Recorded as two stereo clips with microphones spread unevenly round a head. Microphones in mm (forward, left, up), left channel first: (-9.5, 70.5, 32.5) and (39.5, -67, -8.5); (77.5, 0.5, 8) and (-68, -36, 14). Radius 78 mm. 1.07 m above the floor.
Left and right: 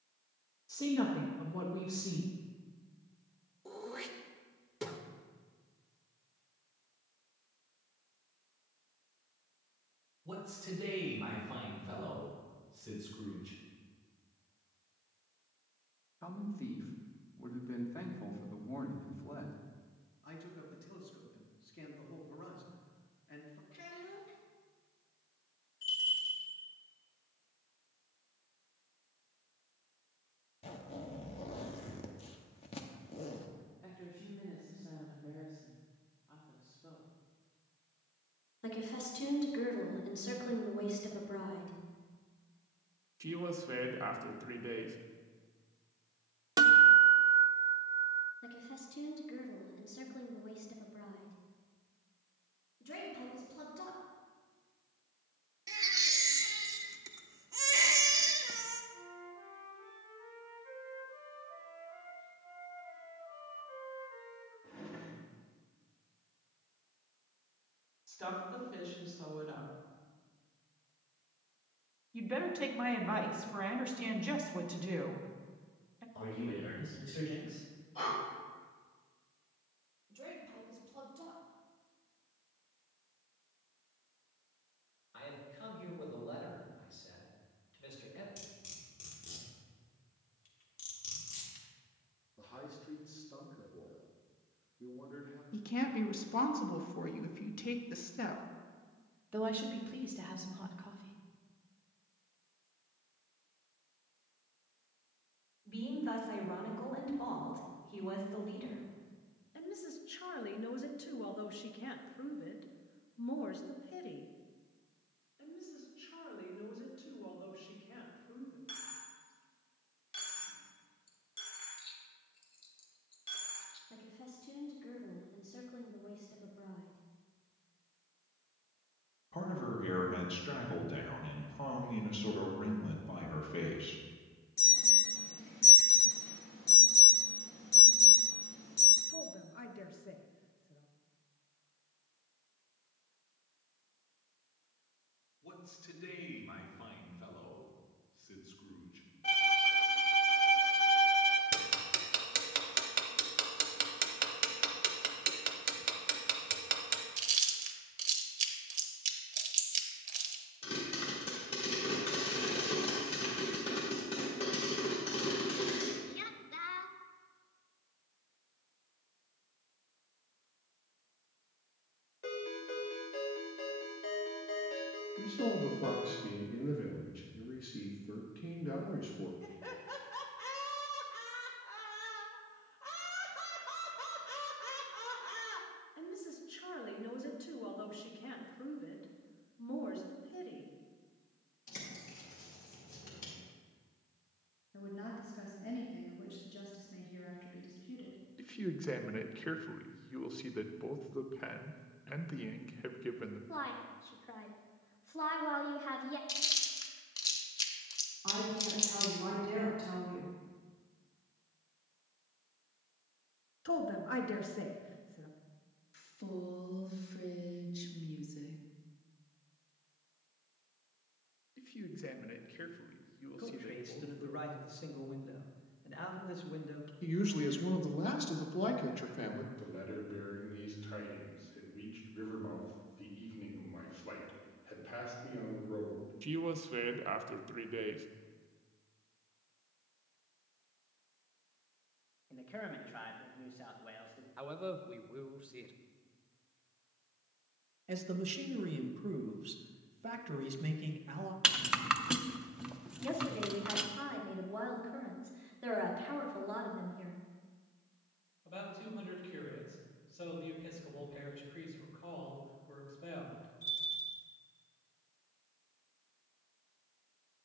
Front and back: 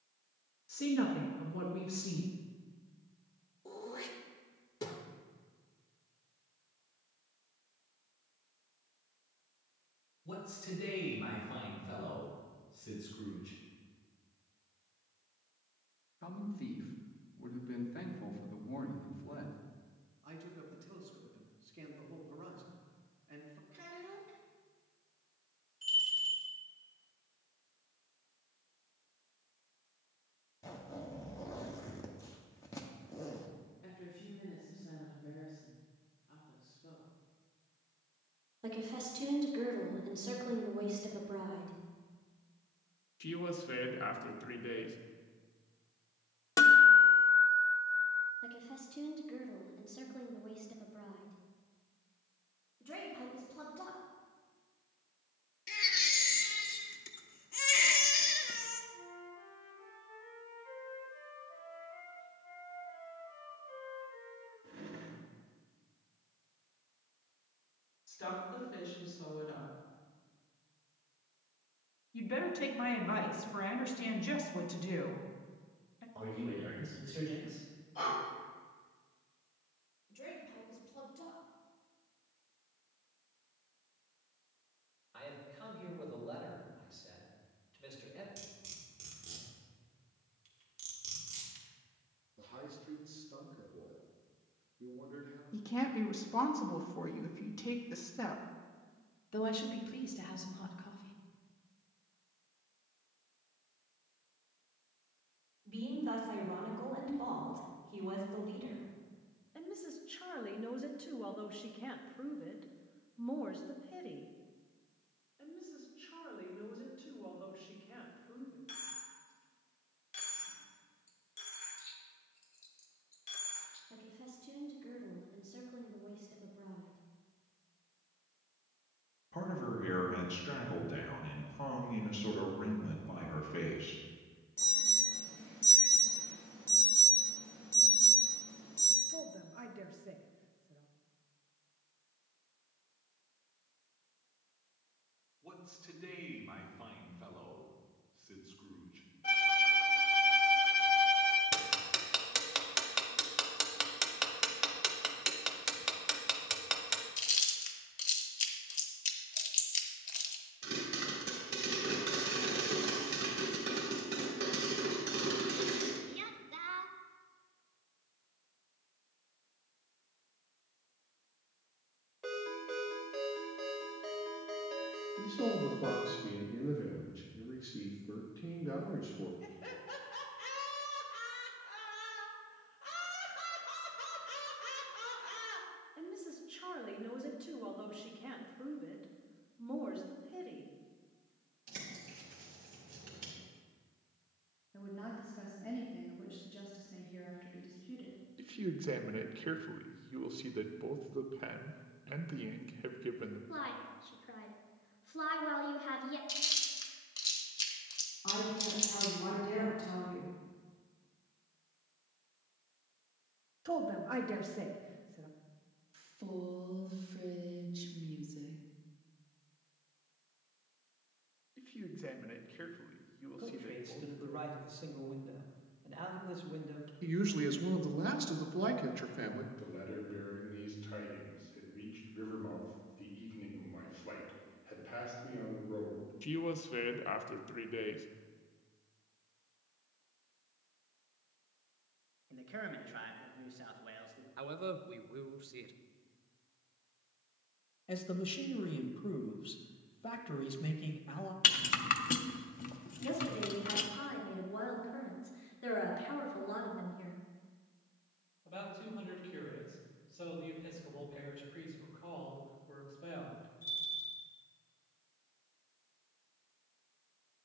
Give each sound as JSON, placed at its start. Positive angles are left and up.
{"t": 0.7, "sound": "a woman speaking", "azimuth_deg": 40, "distance_m": 1.1}
{"t": 3.6, "sound": "throat clearing", "azimuth_deg": 55, "distance_m": 0.7}
{"t": 10.2, "sound": "a man speaking", "azimuth_deg": 0, "distance_m": 3.5}
{"t": 16.2, "sound": "a man speaking", "azimuth_deg": 35, "distance_m": 1.4}
{"t": 20.2, "sound": "a man speaking", "azimuth_deg": 145, "distance_m": 1.4}
{"t": 23.7, "sound": "a child speaking", "azimuth_deg": 120, "distance_m": 2.5}
{"t": 25.8, "sound": "a bell", "azimuth_deg": 105, "distance_m": 3.0}
{"t": 30.6, "sound": "a zipper", "azimuth_deg": 85, "distance_m": 0.7}
{"t": 33.8, "sound": "a woman speaking", "azimuth_deg": 30, "distance_m": 1.7}
{"t": 38.6, "sound": "a woman speaking", "azimuth_deg": 130, "distance_m": 1.8}
{"t": 43.2, "sound": "a woman speaking", "azimuth_deg": 0, "distance_m": 1.1}
{"t": 46.6, "sound": "a guitar", "azimuth_deg": -40, "distance_m": 0.5}
{"t": 48.4, "sound": "a woman speaking", "azimuth_deg": 100, "distance_m": 1.8}
{"t": 52.8, "sound": "a woman speaking", "azimuth_deg": 90, "distance_m": 2.0}
{"t": 55.7, "sound": "a baby crying", "azimuth_deg": 5, "distance_m": 0.7}
{"t": 58.9, "sound": "a flute", "azimuth_deg": 0, "distance_m": 4.0}
{"t": 64.6, "sound": "a drawer", "azimuth_deg": -170, "distance_m": 1.2}
{"t": 68.1, "sound": "a woman speaking", "azimuth_deg": 15, "distance_m": 4.5}
{"t": 72.1, "sound": "a woman speaking", "azimuth_deg": 10, "distance_m": 1.5}
{"t": 76.2, "sound": "a man speaking", "azimuth_deg": 125, "distance_m": 4.0}
{"t": 78.0, "sound": "breathing", "azimuth_deg": 55, "distance_m": 4.5}
{"t": 80.1, "sound": "a woman speaking", "azimuth_deg": -15, "distance_m": 4.0}
{"t": 85.1, "sound": "a man speaking", "azimuth_deg": 105, "distance_m": 4.0}
{"t": 88.4, "sound": "cutlery clinking", "azimuth_deg": 145, "distance_m": 1.4}
{"t": 92.4, "sound": "a man speaking", "azimuth_deg": -170, "distance_m": 1.3}
{"t": 95.5, "sound": "a woman speaking", "azimuth_deg": 80, "distance_m": 1.0}
{"t": 99.3, "sound": "a woman speaking", "azimuth_deg": 0, "distance_m": 1.4}
{"t": 105.7, "sound": "a woman speaking", "azimuth_deg": 140, "distance_m": 3.5}
{"t": 109.5, "sound": "a woman speaking", "azimuth_deg": 95, "distance_m": 0.9}
{"t": 115.4, "sound": "a woman speaking", "azimuth_deg": 95, "distance_m": 3.0}
{"t": 118.7, "sound": "a dropped coin", "azimuth_deg": 65, "distance_m": 1.2}
{"t": 123.9, "sound": "a woman speaking", "azimuth_deg": 140, "distance_m": 1.9}
{"t": 129.3, "sound": "a man speaking", "azimuth_deg": 55, "distance_m": 1.3}
{"t": 134.6, "sound": "an alarm", "azimuth_deg": 90, "distance_m": 4.0}
{"t": 139.1, "sound": "a woman speaking", "azimuth_deg": 150, "distance_m": 0.7}
{"t": 145.4, "sound": "a man speaking", "azimuth_deg": 110, "distance_m": 1.5}
{"t": 149.2, "sound": "a violin", "azimuth_deg": 60, "distance_m": 1.9}
{"t": 151.5, "sound": "ticking", "azimuth_deg": -80, "distance_m": 0.7}
{"t": 157.2, "sound": "chewing", "azimuth_deg": -25, "distance_m": 0.9}
{"t": 160.6, "sound": "a pop", "azimuth_deg": 165, "distance_m": 2.0}
{"t": 166.1, "sound": "a woman speaking", "azimuth_deg": 145, "distance_m": 0.5}
{"t": 172.2, "sound": "a ringtone", "azimuth_deg": 105, "distance_m": 2.0}
{"t": 175.2, "sound": "a man speaking", "azimuth_deg": 85, "distance_m": 1.3}
{"t": 179.4, "sound": "laughter", "azimuth_deg": 35, "distance_m": 2.0}
{"t": 186.0, "sound": "a woman speaking", "azimuth_deg": 110, "distance_m": 1.9}
{"t": 191.7, "sound": "a bird", "azimuth_deg": 150, "distance_m": 2.5}
{"t": 194.7, "sound": "a woman speaking", "azimuth_deg": 90, "distance_m": 1.4}
{"t": 198.4, "sound": "a man speaking", "azimuth_deg": -145, "distance_m": 0.6}
{"t": 203.5, "sound": "a woman speaking", "azimuth_deg": 35, "distance_m": 1.4}
{"t": 206.3, "sound": "chewing", "azimuth_deg": 75, "distance_m": 0.7}
{"t": 208.2, "sound": "a woman speaking", "azimuth_deg": -15, "distance_m": 2.0}
{"t": 213.7, "sound": "a woman speaking", "azimuth_deg": 125, "distance_m": 1.2}
{"t": 215.9, "sound": "a woman speaking", "azimuth_deg": 135, "distance_m": 1.3}
{"t": 221.6, "sound": "a man speaking", "azimuth_deg": 90, "distance_m": 0.8}
{"t": 223.4, "sound": "a man speaking", "azimuth_deg": 140, "distance_m": 1.4}
{"t": 227.0, "sound": "a man speaking", "azimuth_deg": 165, "distance_m": 0.9}
{"t": 229.6, "sound": "a man speaking", "azimuth_deg": 55, "distance_m": 2.5}
{"t": 236.2, "sound": "a woman speaking", "azimuth_deg": -30, "distance_m": 0.6}
{"t": 242.3, "sound": "a man speaking", "azimuth_deg": -170, "distance_m": 1.0}
{"t": 244.4, "sound": "a man speaking", "azimuth_deg": -150, "distance_m": 0.5}
{"t": 247.9, "sound": "a man speaking", "azimuth_deg": -35, "distance_m": 0.9}
{"t": 251.4, "sound": "a rattle", "azimuth_deg": 5, "distance_m": 0.5}
{"t": 253.0, "sound": "a woman speaking", "azimuth_deg": 10, "distance_m": 2.0}
{"t": 258.4, "sound": "a man speaking", "azimuth_deg": 60, "distance_m": 2.5}
{"t": 263.6, "sound": "a bell", "azimuth_deg": 125, "distance_m": 1.3}